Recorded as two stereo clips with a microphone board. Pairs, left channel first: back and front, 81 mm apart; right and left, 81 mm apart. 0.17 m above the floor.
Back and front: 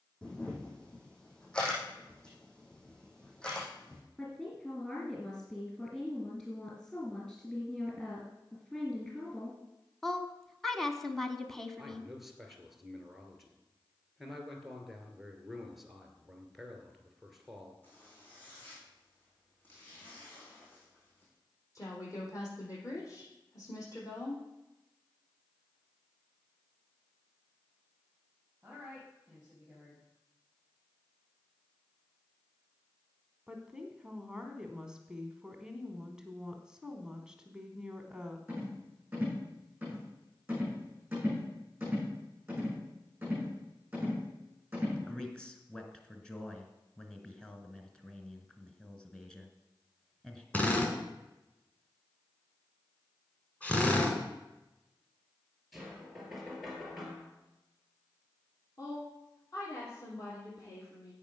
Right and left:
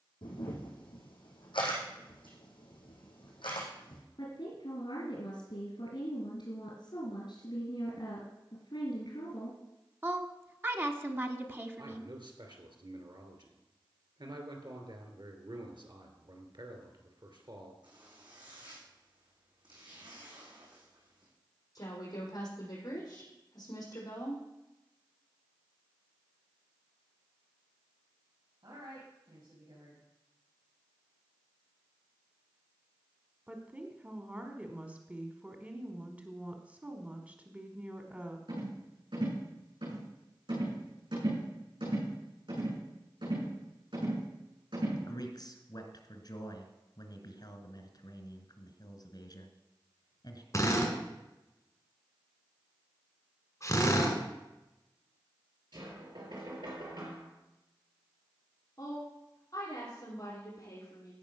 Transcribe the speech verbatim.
But think how hard it must be for anyone to want so much to be near a, a friend in trouble. Oh, I'd ask somebody to pay for I am me. no specialist in mineralogy, and I went on down a very ruinous aisle running parallel to the first hall. Shall we go past the vicarage? Asked Mister Bell. All right, answered the guard. But think how hard it must be for anyone to want so much to be near a. Greeks wept for joy when they beheld the Mediterranean from the hills of Asia, and Oh, I'd ask somebody to pay for me.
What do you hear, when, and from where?
0.2 s a camera shutter: 105° right, 6 m
4.2 s a woman speaking: 100° right, 2 m
10.0 s a woman speaking: 100° left, 1.1 m
11.8 s a man speaking: 90° left, 2.5 m
17.8 s a zipper: 115° left, 5.5 m
21.8 s a woman speaking: 130° right, 6.5 m
28.6 s a woman speaking: 80° left, 5.5 m
33.5 s a woman speaking: 60° left, 1.1 m
38.5 s a rattle: 75° left, 7.5 m
45.0 s a man speaking: 100° right, 1.9 m
50.5 s a drill: 115° right, 2 m
55.7 s knocking: 90° left, 3.5 m
58.8 s a woman speaking: 140° right, 6 m